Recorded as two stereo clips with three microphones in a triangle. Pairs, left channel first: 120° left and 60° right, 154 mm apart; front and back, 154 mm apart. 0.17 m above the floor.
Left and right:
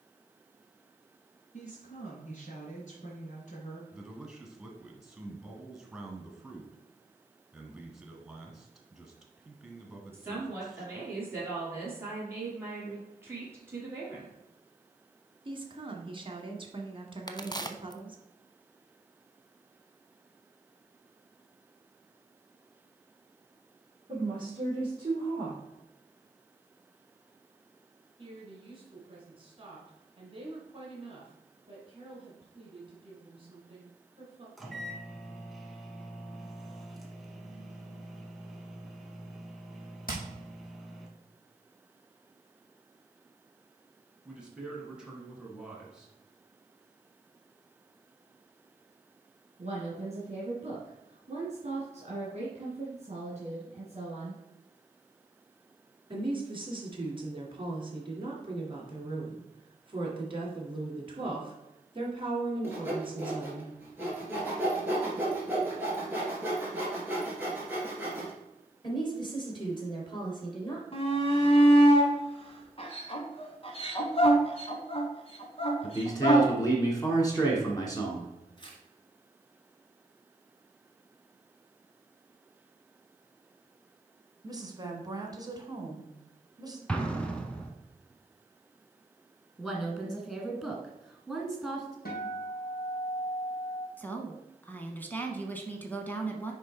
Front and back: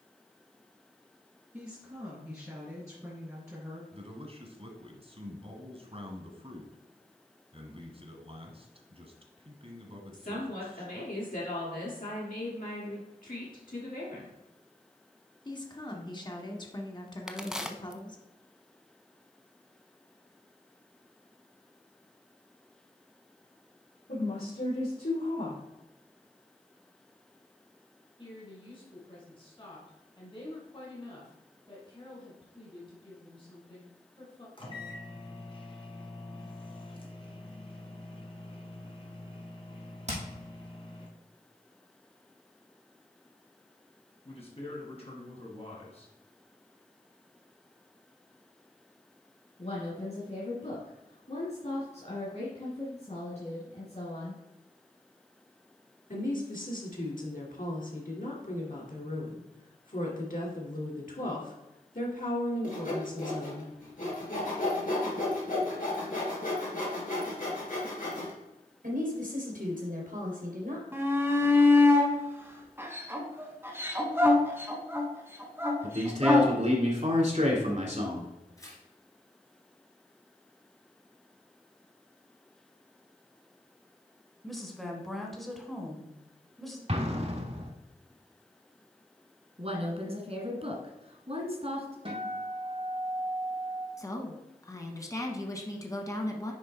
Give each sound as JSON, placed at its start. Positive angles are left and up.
{"t": 1.5, "sound": "a woman speaking", "azimuth_deg": 115, "distance_m": 2.0}
{"t": 3.9, "sound": "a man speaking", "azimuth_deg": -145, "distance_m": 1.6}
{"t": 10.1, "sound": "a woman speaking", "azimuth_deg": 15, "distance_m": 4.0}
{"t": 15.4, "sound": "a woman speaking", "azimuth_deg": -35, "distance_m": 1.2}
{"t": 17.3, "sound": "a crack", "azimuth_deg": 100, "distance_m": 0.6}
{"t": 24.1, "sound": "a woman speaking", "azimuth_deg": 0, "distance_m": 4.0}
{"t": 28.2, "sound": "a woman speaking", "azimuth_deg": -35, "distance_m": 1.9}
{"t": 34.6, "sound": "a microwave", "azimuth_deg": 30, "distance_m": 1.4}
{"t": 40.1, "sound": "hammering", "azimuth_deg": 140, "distance_m": 3.0}
{"t": 44.2, "sound": "a man speaking", "azimuth_deg": 20, "distance_m": 2.0}
{"t": 49.6, "sound": "a woman speaking", "azimuth_deg": -30, "distance_m": 2.5}
{"t": 56.1, "sound": "a woman speaking", "azimuth_deg": -10, "distance_m": 2.0}
{"t": 62.6, "sound": "sawing", "azimuth_deg": 15, "distance_m": 2.5}
{"t": 68.8, "sound": "a woman speaking", "azimuth_deg": 175, "distance_m": 3.0}
{"t": 70.9, "sound": "a shout", "azimuth_deg": 115, "distance_m": 1.5}
{"t": 75.8, "sound": "a man speaking", "azimuth_deg": 175, "distance_m": 1.8}
{"t": 78.6, "sound": "tearing paper", "azimuth_deg": 65, "distance_m": 2.0}
{"t": 84.4, "sound": "a woman speaking", "azimuth_deg": -90, "distance_m": 1.3}
{"t": 86.9, "sound": "an explosion", "azimuth_deg": -160, "distance_m": 0.8}
{"t": 89.6, "sound": "a woman speaking", "azimuth_deg": -150, "distance_m": 1.9}
{"t": 92.0, "sound": "a guitar", "azimuth_deg": 130, "distance_m": 3.0}
{"t": 94.0, "sound": "a woman speaking", "azimuth_deg": 50, "distance_m": 1.2}